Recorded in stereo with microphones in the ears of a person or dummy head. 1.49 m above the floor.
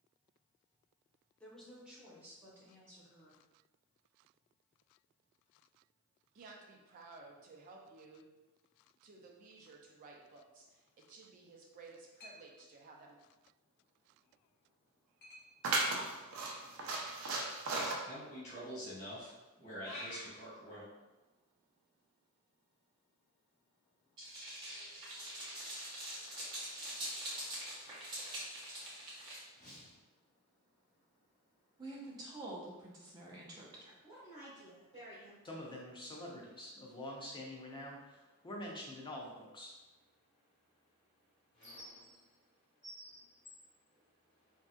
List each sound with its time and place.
1.4 s a woman speaking: 5° left (ahead or behind), 0.7 m; by 3.4 s 20° right (ahead or behind), 1.8 m
6.3 s a woman speaking: 45° right (ahead or behind), 0.6 m
12.2 s a clink: 55° left (ahead or behind), 0.9 m
15.6 s scissors: 70° right (ahead or behind), 0.6 m
18.1 s a man speaking: 35° left (ahead or behind), 1.9 m
19.8 s a cat meowing: 40° left (ahead or behind), 1.8 m
24.2 s frying: 25° right (ahead or behind), 1.0 m
29.6 s a whoosh: 30° left (ahead or behind), 0.8 m
31.8 s a woman speaking: 20° right (ahead or behind), 0.8 m
34.0 s a woman speaking: 35° right (ahead or behind), 1.6 m
35.5 s a man speaking: 25° left (ahead or behind), 0.6 m
41.5 s a squeak: 35° left (ahead or behind), 2.0 m